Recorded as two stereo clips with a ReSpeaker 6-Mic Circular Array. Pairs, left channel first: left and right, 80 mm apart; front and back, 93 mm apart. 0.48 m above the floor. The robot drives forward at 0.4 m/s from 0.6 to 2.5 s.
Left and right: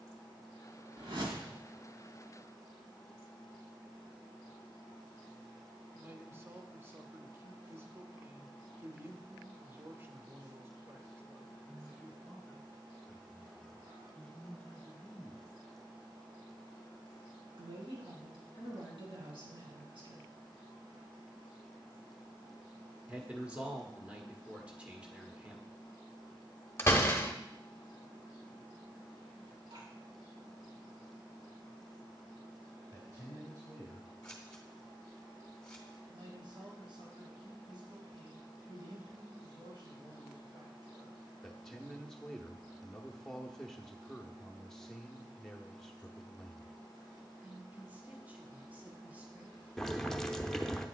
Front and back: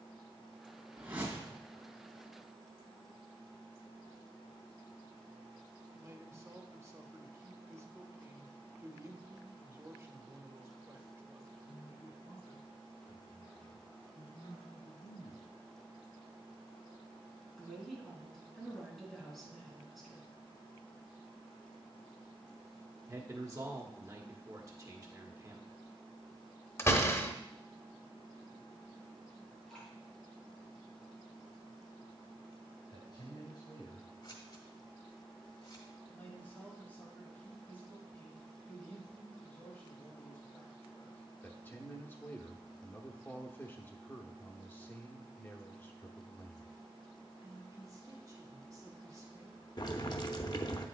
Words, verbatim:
himself has suffered acute physical pain through the imprudent absorption of one of the most precious organs. Away he followed and arrived at the house of the headmaster. It had been resolved the night before to change their encampment. Ten minutes later, another fall of fishes occurred upon this same narrow strip of land. And in situ, said Mister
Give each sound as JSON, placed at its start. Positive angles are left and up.
{"t": 1.0, "sound": "a whoosh", "azimuth_deg": -105, "distance_m": 1.8}
{"t": 5.9, "sound": "a man speaking", "azimuth_deg": -135, "distance_m": 0.9}
{"t": 11.7, "sound": "a man speaking", "azimuth_deg": 10, "distance_m": 2.0}
{"t": 17.6, "sound": "a woman speaking", "azimuth_deg": -90, "distance_m": 4.0}
{"t": 23.1, "sound": "a man speaking", "azimuth_deg": -155, "distance_m": 1.3}
{"t": 26.8, "sound": "a door slam", "azimuth_deg": 45, "distance_m": 0.8}
{"t": 29.7, "sound": "dripping", "azimuth_deg": -85, "distance_m": 4.0}
{"t": 32.9, "sound": "a man speaking", "azimuth_deg": -40, "distance_m": 3.5}
{"t": 34.2, "sound": "scissors", "azimuth_deg": 15, "distance_m": 1.3}
{"t": 36.1, "sound": "a man speaking", "azimuth_deg": -70, "distance_m": 2.5}
{"t": 41.4, "sound": "a man speaking", "azimuth_deg": 15, "distance_m": 0.8}
{"t": 47.4, "sound": "a woman speaking", "azimuth_deg": -150, "distance_m": 0.9}
{"t": 49.8, "sound": "boiling", "azimuth_deg": 10, "distance_m": 0.6}